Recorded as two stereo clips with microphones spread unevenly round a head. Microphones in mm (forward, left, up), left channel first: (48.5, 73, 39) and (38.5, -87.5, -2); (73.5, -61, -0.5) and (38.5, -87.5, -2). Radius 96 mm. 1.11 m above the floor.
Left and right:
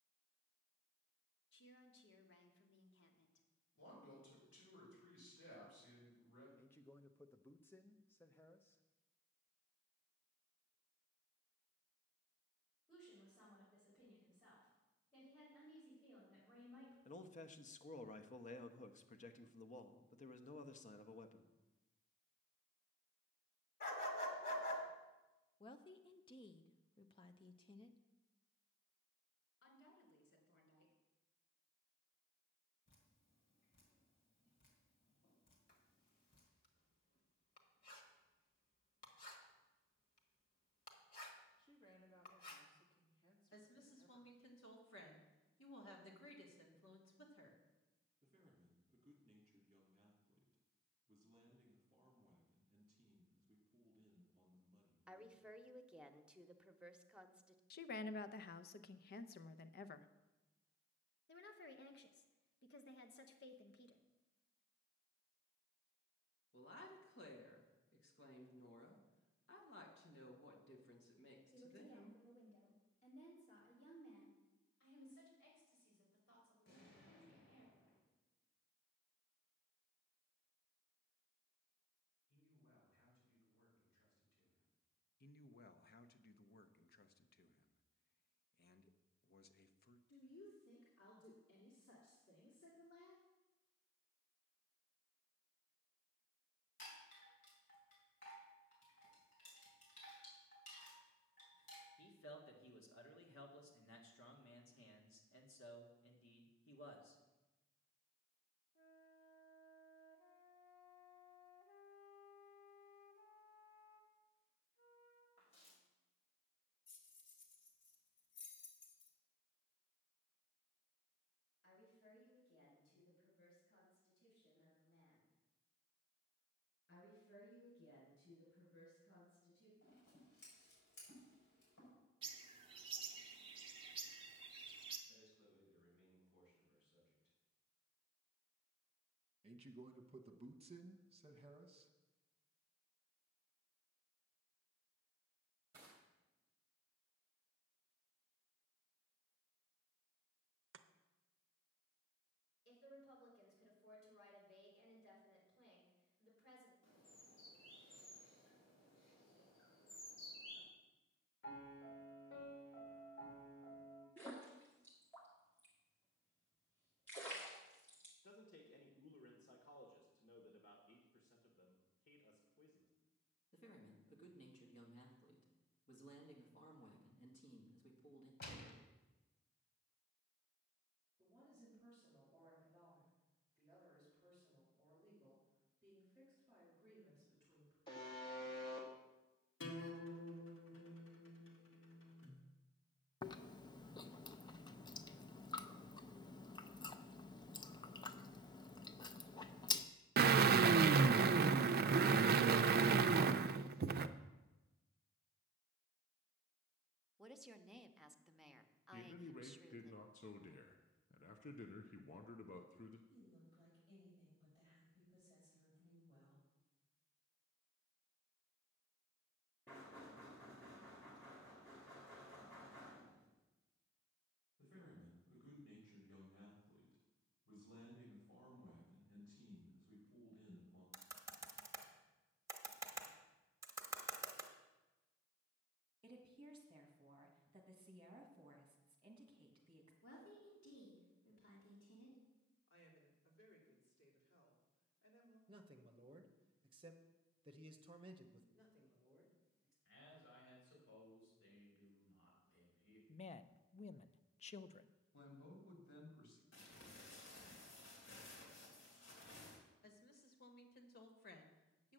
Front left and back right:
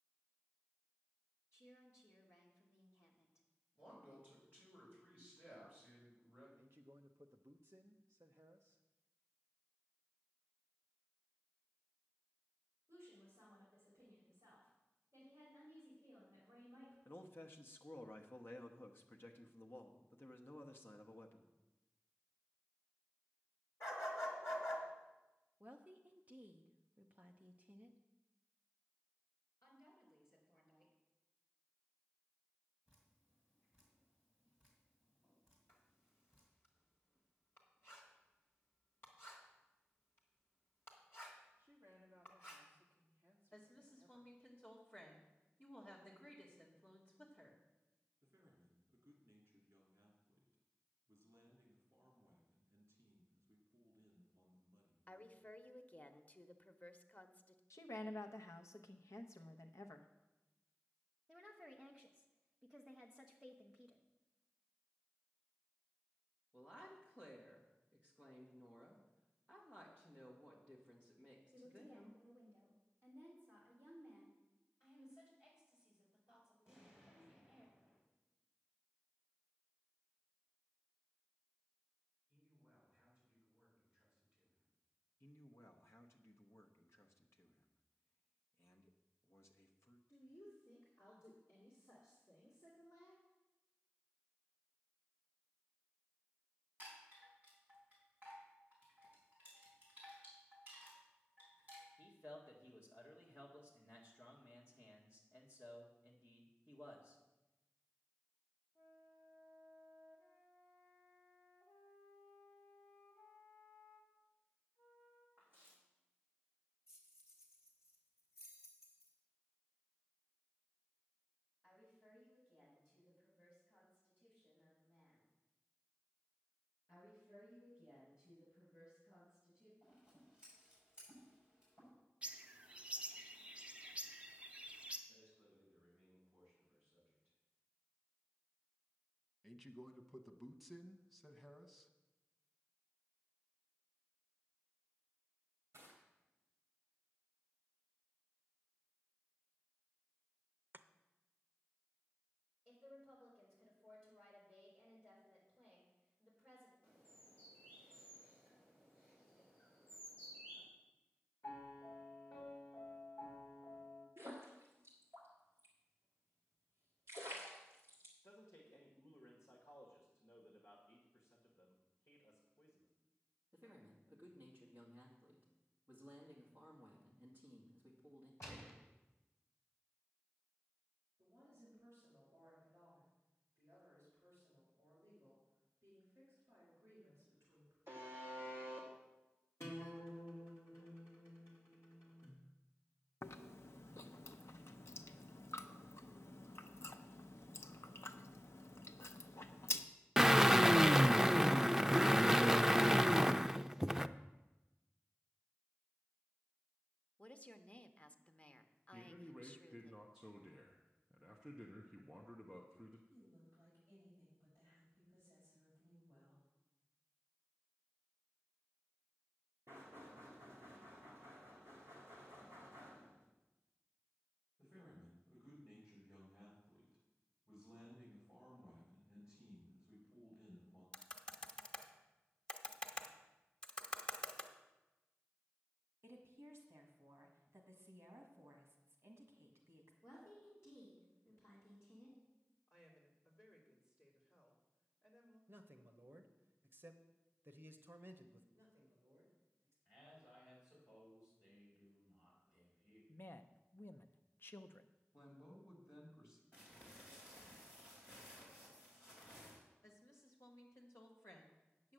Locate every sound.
1.5 s a woman speaking: 75° left, 1.5 m
3.8 s a man speaking: 120° left, 5 m
6.6 s a man speaking: 170° left, 0.5 m
12.9 s a woman speaking: 170° left, 4 m
17.1 s a man speaking: 45° left, 0.9 m
23.8 s a dog barking: 75° left, 1.9 m
25.6 s a woman speaking: 155° left, 0.5 m
29.6 s a woman speaking: 80° left, 3.5 m
32.9 s dripping: 125° left, 2 m
35.7 s writing: 80° left, 1.5 m
41.6 s a woman speaking: 155° left, 2.0 m
43.5 s a woman speaking: 115° left, 2 m
48.2 s a man speaking: 160° right, 3 m
55.1 s a woman speaking: 15° right, 1.0 m
57.7 s a woman speaking: 60° left, 0.6 m
61.3 s a woman speaking: 130° left, 0.8 m
66.5 s a woman speaking: 120° left, 1.9 m
71.5 s a woman speaking: 145° left, 3 m
74.8 s a woman speaking: 95° left, 5 m
76.7 s an explosion: 95° left, 4 m
82.3 s a man speaking: 110° left, 6 m
85.2 s a man speaking: 60° left, 0.9 m
90.1 s a woman speaking: 85° left, 2 m
96.8 s a chime: 135° left, 3.5 m
102.0 s a man speaking: 110° left, 1.8 m
108.8 s a flute: 70° left, 1.5 m
115.4 s footsteps: 140° left, 4 m
116.9 s keys jangling: 80° left, 1.9 m
121.6 s a woman speaking: 115° left, 6.5 m
126.9 s a woman speaking: 90° left, 5.5 m
129.8 s scissors: 100° left, 6.5 m
132.2 s a bird: 145° right, 0.7 m
135.1 s a man speaking: 130° left, 7 m
139.4 s a man speaking: 55° right, 0.9 m
145.7 s crushing: 170° right, 3 m
150.7 s chopping: 105° right, 0.6 m
152.7 s a woman speaking: 125° left, 4.5 m
156.8 s a bird: 120° left, 4 m
161.4 s a piano: 75° left, 2.0 m
164.2 s a splash: 165° left, 1.9 m
168.2 s a man speaking: 65° left, 1.6 m
173.5 s a man speaking: 145° left, 2.0 m
178.4 s a gunshot: 75° left, 2.5 m
181.2 s a woman speaking: 165° right, 4.5 m
187.9 s a buzzer: 155° left, 1.6 m
189.6 s a guitar: 95° left, 1.7 m
193.2 s chewing: 20° left, 0.6 m
200.2 s a drill: 60° right, 0.5 m
207.2 s a woman speaking: 15° right, 0.9 m
208.9 s a man speaking: 135° left, 0.6 m
213.1 s a woman speaking: 150° left, 6.5 m
219.7 s knocking: 170° left, 2.5 m
224.6 s a man speaking: 90° left, 3.5 m
230.9 s typing on a keyboard: 10° right, 1.0 m
236.0 s a woman speaking: 150° right, 1.7 m
240.0 s a woman speaking: 90° left, 2.5 m
242.7 s a woman speaking: 100° left, 3 m
245.5 s a man speaking: 135° right, 1.0 m
248.5 s a man speaking: straight behind, 3.5 m
249.8 s a man speaking: 90° left, 3.5 m
253.1 s a man speaking: 35° left, 0.5 m
255.1 s a man speaking: 75° left, 2 m
256.5 s crumpling: 110° left, 2.5 m
259.8 s a woman speaking: 60° left, 1.6 m